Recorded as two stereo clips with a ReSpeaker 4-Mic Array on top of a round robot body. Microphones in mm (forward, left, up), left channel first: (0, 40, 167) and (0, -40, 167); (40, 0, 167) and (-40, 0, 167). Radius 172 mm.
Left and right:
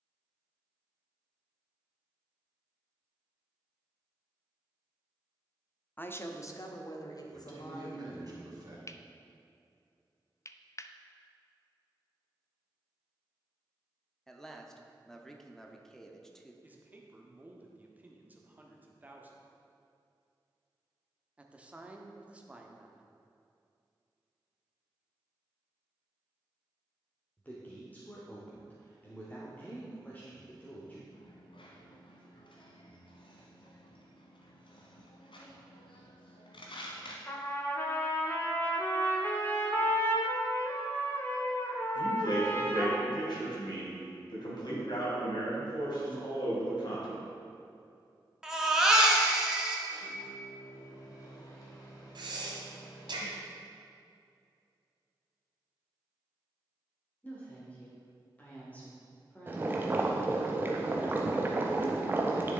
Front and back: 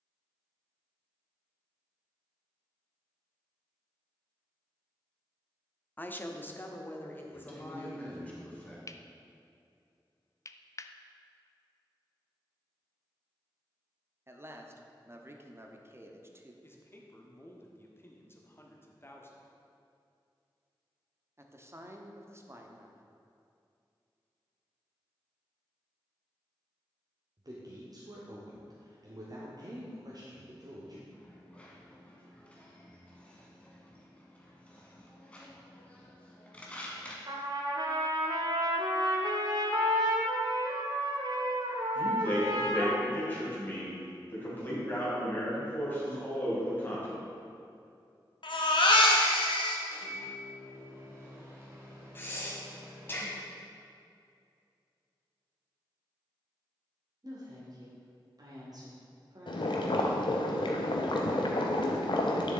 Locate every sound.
6.0 s a woman speaking: 45° left, 0.8 m; by 8.3 s 65° left, 2 m
7.3 s a man speaking: 70° right, 2.5 m
8.9 s cutlery clinking: 45° left, 0.5 m
14.3 s a man speaking: 170° left, 1.0 m
16.6 s a man speaking: 35° right, 1.3 m
21.4 s a man speaking: 155° right, 1.1 m
27.4 s a man speaking: 155° left, 1.3 m
31.1 s a dropped coin: 75° left, 0.9 m
37.3 s a trumpet: 150° left, 1.3 m
42.0 s a man speaking: 65° left, 3 m
48.4 s a baby crying: 5° right, 1.2 m
49.9 s a microwave: 125° left, 2.5 m
52.1 s breathing: 65° right, 1.2 m
57.2 s a woman speaking: 160° left, 1.9 m
59.5 s boiling: 25° right, 0.6 m